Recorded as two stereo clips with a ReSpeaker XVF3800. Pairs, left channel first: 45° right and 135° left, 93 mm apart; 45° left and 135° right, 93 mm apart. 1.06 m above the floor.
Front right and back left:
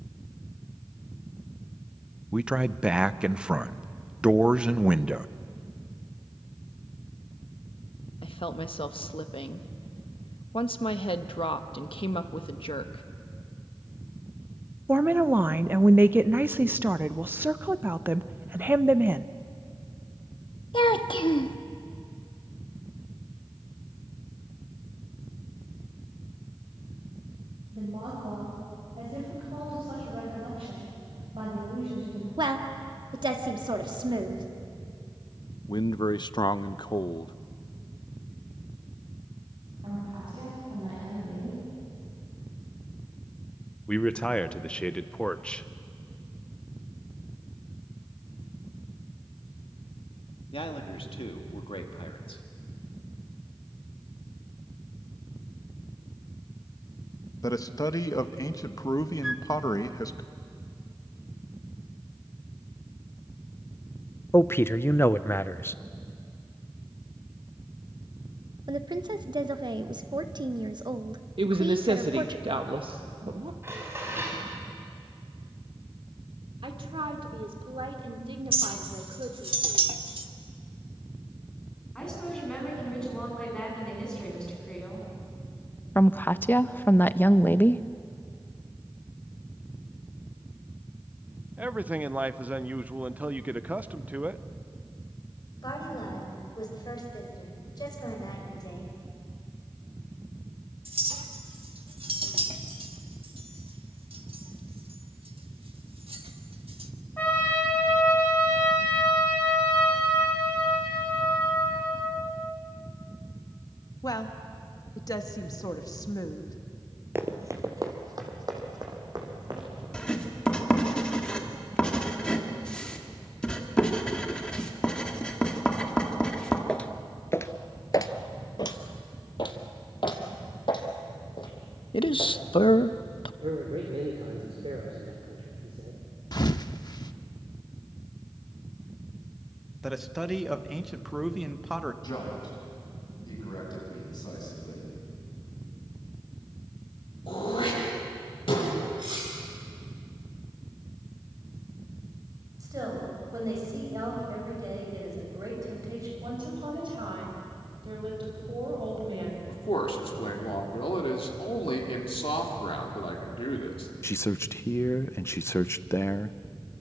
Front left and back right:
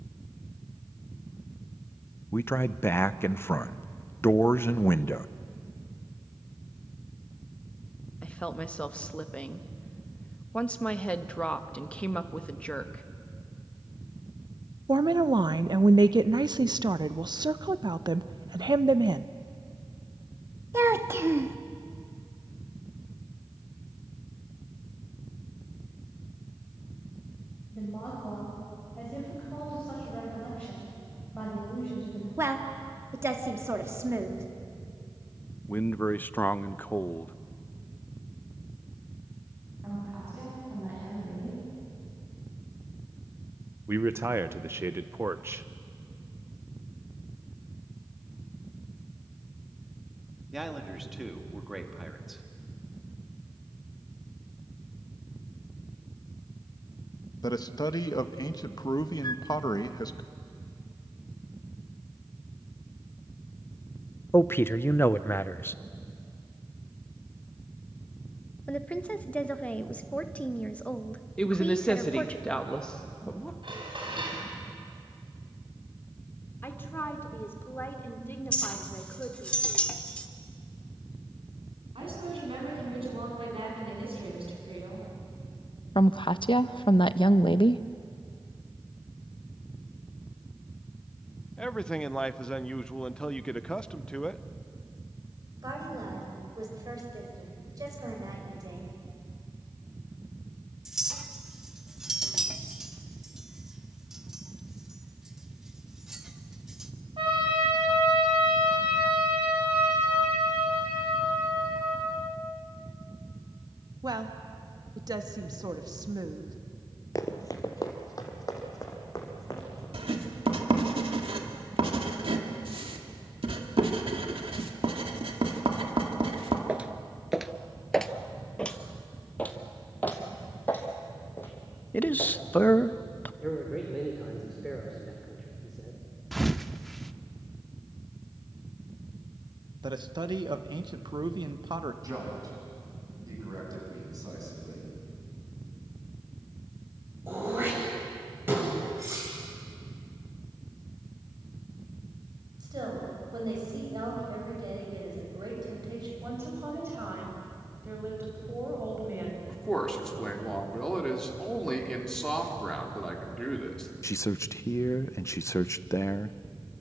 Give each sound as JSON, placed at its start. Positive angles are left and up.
{"t": 2.3, "sound": "a man speaking", "azimuth_deg": 70, "distance_m": 0.6}
{"t": 8.2, "sound": "a woman speaking", "azimuth_deg": -30, "distance_m": 1.1}
{"t": 14.9, "sound": "a woman speaking", "azimuth_deg": -160, "distance_m": 0.7}
{"t": 20.7, "sound": "a child speaking", "azimuth_deg": -75, "distance_m": 1.1}
{"t": 27.7, "sound": "a woman speaking", "azimuth_deg": 125, "distance_m": 6.5}
{"t": 32.4, "sound": "a woman speaking", "azimuth_deg": 165, "distance_m": 2.5}
{"t": 35.7, "sound": "a man speaking", "azimuth_deg": -20, "distance_m": 0.6}
{"t": 39.8, "sound": "a woman speaking", "azimuth_deg": 160, "distance_m": 9.0}
{"t": 43.9, "sound": "a man speaking", "azimuth_deg": -115, "distance_m": 0.6}
{"t": 50.5, "sound": "a man speaking", "azimuth_deg": -45, "distance_m": 2.0}
{"t": 57.4, "sound": "a man speaking", "azimuth_deg": 5, "distance_m": 1.1}
{"t": 59.2, "sound": "a flute", "azimuth_deg": 50, "distance_m": 1.0}
{"t": 64.3, "sound": "a man speaking", "azimuth_deg": 0, "distance_m": 0.7}
{"t": 68.7, "sound": "a woman speaking", "azimuth_deg": 120, "distance_m": 1.2}
{"t": 71.4, "sound": "a woman speaking", "azimuth_deg": 125, "distance_m": 1.3}
{"t": 73.6, "sound": "dishes clattering", "azimuth_deg": -160, "distance_m": 5.0}
{"t": 76.6, "sound": "a woman speaking", "azimuth_deg": 110, "distance_m": 2.5}
{"t": 78.5, "sound": "a clink", "azimuth_deg": 125, "distance_m": 1.4}
{"t": 82.0, "sound": "a woman speaking", "azimuth_deg": -125, "distance_m": 8.0}
{"t": 86.0, "sound": "a woman speaking", "azimuth_deg": 25, "distance_m": 0.7}
{"t": 91.6, "sound": "a man speaking", "azimuth_deg": 110, "distance_m": 0.6}
{"t": 95.6, "sound": "a woman speaking", "azimuth_deg": -85, "distance_m": 5.5}
{"t": 100.8, "sound": "a clink", "azimuth_deg": 140, "distance_m": 1.5}
{"t": 107.2, "sound": "a trumpet", "azimuth_deg": -115, "distance_m": 8.5}
{"t": 114.0, "sound": "a woman speaking", "azimuth_deg": -90, "distance_m": 1.5}
{"t": 117.2, "sound": "running footsteps", "azimuth_deg": 80, "distance_m": 1.4}
{"t": 119.9, "sound": "writing", "azimuth_deg": -125, "distance_m": 2.0}
{"t": 126.7, "sound": "footsteps", "azimuth_deg": -100, "distance_m": 1.0}
{"t": 131.9, "sound": "a man speaking", "azimuth_deg": -25, "distance_m": 0.8}
{"t": 133.4, "sound": "a man speaking", "azimuth_deg": 135, "distance_m": 3.0}
{"t": 136.3, "sound": "a thud", "azimuth_deg": -40, "distance_m": 0.7}
{"t": 139.8, "sound": "a man speaking", "azimuth_deg": -140, "distance_m": 1.2}
{"t": 142.0, "sound": "a man speaking", "azimuth_deg": -85, "distance_m": 8.5}
{"t": 147.3, "sound": "throat clearing", "azimuth_deg": -70, "distance_m": 7.5}
{"t": 149.0, "sound": "cutlery clinking", "azimuth_deg": 170, "distance_m": 9.0}
{"t": 152.6, "sound": "a woman speaking", "azimuth_deg": -175, "distance_m": 7.0}
{"t": 156.2, "sound": "a woman speaking", "azimuth_deg": 160, "distance_m": 7.0}
{"t": 159.5, "sound": "a man speaking", "azimuth_deg": -40, "distance_m": 3.5}
{"t": 164.0, "sound": "a man speaking", "azimuth_deg": 5, "distance_m": 0.6}